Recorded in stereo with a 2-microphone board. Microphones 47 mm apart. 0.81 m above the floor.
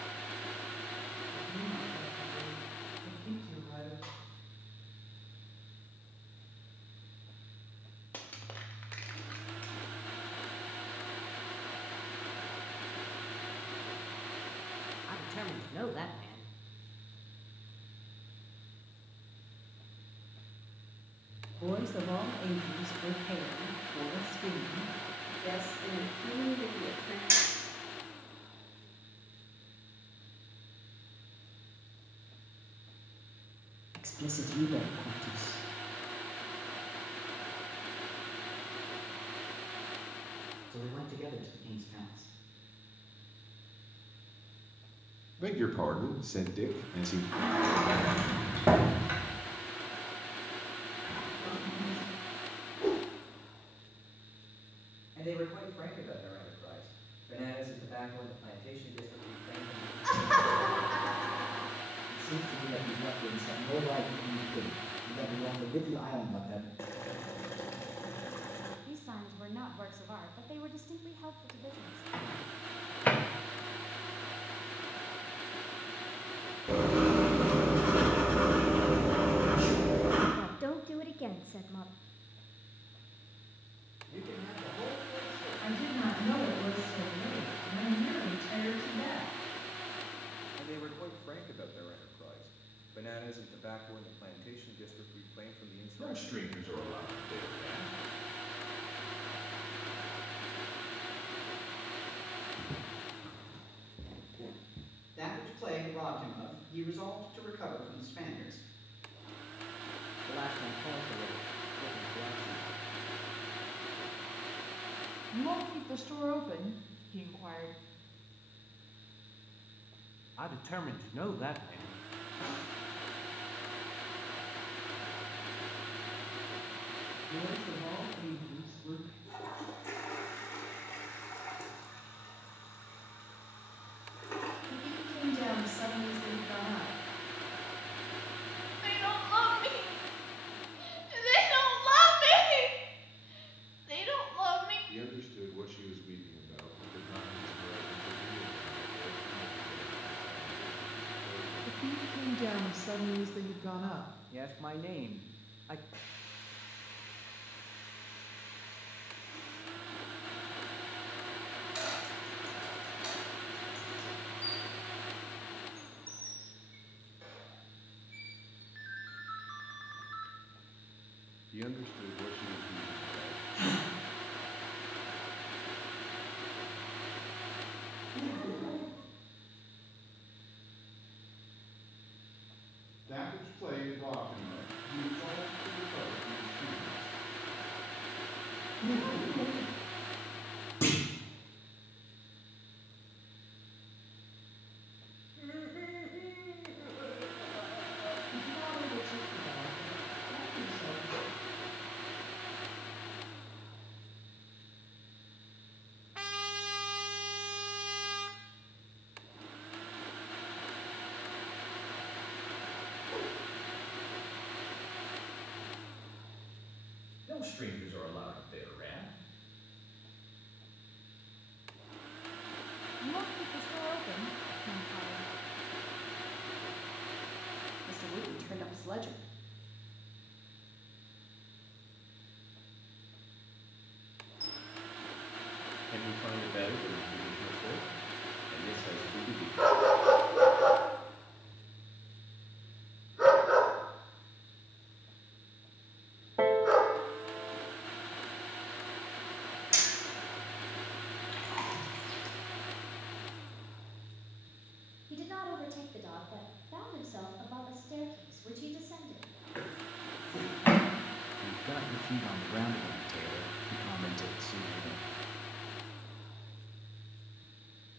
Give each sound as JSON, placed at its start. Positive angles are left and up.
{"t": 1.3, "sound": "a woman speaking", "side_deg": 40, "distance_m": 3.0}
{"t": 4.0, "sound": "a snare drum", "side_deg": 35, "distance_m": 3.5}
{"t": 8.1, "sound": "crushing", "side_deg": 40, "distance_m": 0.9}
{"t": 15.1, "sound": "a man speaking", "side_deg": 5, "distance_m": 0.9}
{"t": 21.6, "sound": "a woman speaking", "side_deg": -10, "distance_m": 1.2}
{"t": 25.4, "sound": "a woman speaking", "side_deg": 50, "distance_m": 1.8}
{"t": 27.3, "sound": "hammering", "side_deg": -65, "distance_m": 2.5}
{"t": 34.0, "sound": "a woman speaking", "side_deg": -65, "distance_m": 1.1}
{"t": 40.7, "sound": "a man speaking", "side_deg": -45, "distance_m": 2.0}
{"t": 45.4, "sound": "a man speaking", "side_deg": 10, "distance_m": 1.0}
{"t": 47.3, "sound": "a sliding door", "side_deg": -60, "distance_m": 1.3}
{"t": 51.3, "sound": "a drawer", "side_deg": 35, "distance_m": 3.5}
{"t": 52.8, "sound": "a whoosh", "side_deg": 30, "distance_m": 3.0}
{"t": 55.1, "sound": "a man speaking", "side_deg": 60, "distance_m": 5.0}
{"t": 60.0, "sound": "laughter", "side_deg": 5, "distance_m": 0.8}
{"t": 62.1, "sound": "a man speaking", "side_deg": 55, "distance_m": 5.0}
{"t": 66.8, "sound": "boiling", "side_deg": 65, "distance_m": 0.6}
{"t": 68.9, "sound": "a woman speaking", "side_deg": -65, "distance_m": 1.0}
{"t": 72.1, "sound": "a microwave", "side_deg": 40, "distance_m": 0.7}
{"t": 76.7, "sound": "writing", "side_deg": -60, "distance_m": 2.5}
{"t": 80.4, "sound": "a woman speaking", "side_deg": 35, "distance_m": 0.5}
{"t": 84.1, "sound": "a man speaking", "side_deg": -70, "distance_m": 3.0}
{"t": 85.6, "sound": "a woman speaking", "side_deg": 80, "distance_m": 3.0}
{"t": 90.6, "sound": "a man speaking", "side_deg": 65, "distance_m": 1.1}
{"t": 96.0, "sound": "a man speaking", "side_deg": -5, "distance_m": 1.2}
{"t": 102.6, "sound": "footsteps", "side_deg": -5, "distance_m": 1.5}
{"t": 105.2, "sound": "a man speaking", "side_deg": 25, "distance_m": 3.5}
{"t": 110.3, "sound": "a woman speaking", "side_deg": -55, "distance_m": 0.9}
{"t": 115.3, "sound": "a woman speaking", "side_deg": -20, "distance_m": 1.0}
{"t": 120.4, "sound": "a man speaking", "side_deg": 45, "distance_m": 0.7}
{"t": 122.4, "sound": "a snare drum", "side_deg": 50, "distance_m": 3.0}
{"t": 127.2, "sound": "a woman speaking", "side_deg": 35, "distance_m": 1.5}
{"t": 129.2, "sound": "a toilet flushing", "side_deg": 70, "distance_m": 1.1}
{"t": 134.7, "sound": "a woman speaking", "side_deg": 20, "distance_m": 3.0}
{"t": 138.8, "sound": "crying", "side_deg": 25, "distance_m": 0.8}
{"t": 144.9, "sound": "a man speaking", "side_deg": 0, "distance_m": 1.9}
{"t": 151.7, "sound": "a woman speaking", "side_deg": -5, "distance_m": 0.7}
{"t": 154.3, "sound": "a man speaking", "side_deg": -50, "distance_m": 0.6}
{"t": 155.9, "sound": "a hiss", "side_deg": 85, "distance_m": 1.9}
{"t": 161.5, "sound": "a dropped coin", "side_deg": -20, "distance_m": 2.0}
{"t": 164.4, "sound": "a squeak", "side_deg": -55, "distance_m": 1.5}
{"t": 168.8, "sound": "a ringtone", "side_deg": -10, "distance_m": 1.2}
{"t": 171.5, "sound": "a man speaking", "side_deg": 35, "distance_m": 0.7}
{"t": 173.5, "sound": "a gasp", "side_deg": 70, "distance_m": 3.0}
{"t": 178.1, "sound": "laughter", "side_deg": 20, "distance_m": 2.0}
{"t": 183.1, "sound": "a man speaking", "side_deg": 50, "distance_m": 2.0}
{"t": 188.8, "sound": "laughter", "side_deg": 45, "distance_m": 1.2}
{"t": 190.8, "sound": "a clunk", "side_deg": 65, "distance_m": 1.5}
{"t": 195.4, "sound": "laughter", "side_deg": 45, "distance_m": 2.0}
{"t": 198.3, "sound": "a woman speaking", "side_deg": 60, "distance_m": 3.5}
{"t": 201.1, "sound": "a gunshot", "side_deg": 55, "distance_m": 3.5}
{"t": 206.2, "sound": "a trumpet", "side_deg": -25, "distance_m": 0.6}
{"t": 213.1, "sound": "a whoosh", "side_deg": 55, "distance_m": 1.5}
{"t": 217.3, "sound": "a man speaking", "side_deg": 75, "distance_m": 4.0}
{"t": 223.0, "sound": "a woman speaking", "side_deg": 45, "distance_m": 0.6}
{"t": 227.9, "sound": "a woman speaking", "side_deg": -25, "distance_m": 1.3}
{"t": 234.4, "sound": "a squeak", "side_deg": -30, "distance_m": 3.0}
{"t": 235.9, "sound": "a man speaking", "side_deg": 55, "distance_m": 1.0}
{"t": 239.6, "sound": "a dog barking", "side_deg": -10, "distance_m": 2.0}
{"t": 246.4, "sound": "a piano", "side_deg": -75, "distance_m": 0.6}
{"t": 249.7, "sound": "hammering", "side_deg": -85, "distance_m": 2.0}
{"t": 251.3, "sound": "chewing", "side_deg": 25, "distance_m": 1.4}
{"t": 255.1, "sound": "a woman speaking", "side_deg": -60, "distance_m": 1.8}
{"t": 259.6, "sound": "a drawer", "side_deg": 55, "distance_m": 1.5}
{"t": 261.4, "sound": "a man speaking", "side_deg": 15, "distance_m": 0.8}